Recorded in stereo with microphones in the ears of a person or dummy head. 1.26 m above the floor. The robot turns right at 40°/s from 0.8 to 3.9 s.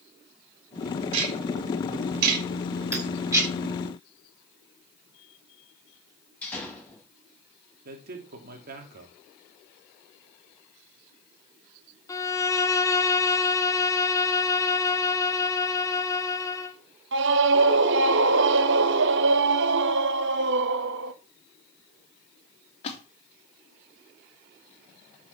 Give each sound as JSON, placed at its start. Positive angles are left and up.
{"t": 1.1, "sound": "ticking", "side_deg": -75, "distance_m": 6.0}
{"t": 2.9, "sound": "hammering", "side_deg": -10, "distance_m": 4.5}
{"t": 6.4, "sound": "a door slam", "side_deg": 10, "distance_m": 5.0}
{"t": 7.8, "sound": "a man speaking", "side_deg": -50, "distance_m": 2.5}
{"t": 12.1, "sound": "a violin", "side_deg": 15, "distance_m": 0.9}
{"t": 17.1, "sound": "a scream", "side_deg": -65, "distance_m": 1.2}
{"t": 22.8, "sound": "a splash", "side_deg": 35, "distance_m": 2.5}